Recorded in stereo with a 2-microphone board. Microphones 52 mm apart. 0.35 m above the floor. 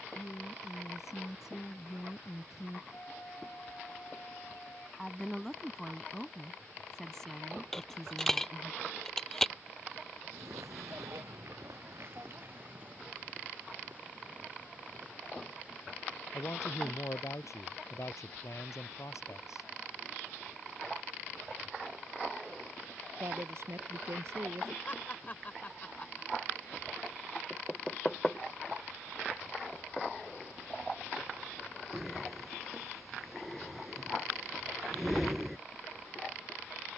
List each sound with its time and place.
0.1 s a woman speaking: 80° left; by 2.8 s 75° left (ahead or behind)
2.9 s a flute: 40° left (ahead or behind)
5.0 s a woman speaking: 10° left (ahead or behind)
7.7 s a dropped coin: 10° left (ahead or behind)
10.3 s footsteps: 50° right (ahead or behind); by 16.2 s 25° right (ahead or behind)
16.3 s a man speaking: 75° left (ahead or behind)
23.2 s a woman speaking: 60° right (ahead or behind)
24.9 s laughter: 30° left (ahead or behind)
27.5 s knocking: 20° left (ahead or behind)
31.9 s breathing: centre (ahead or behind)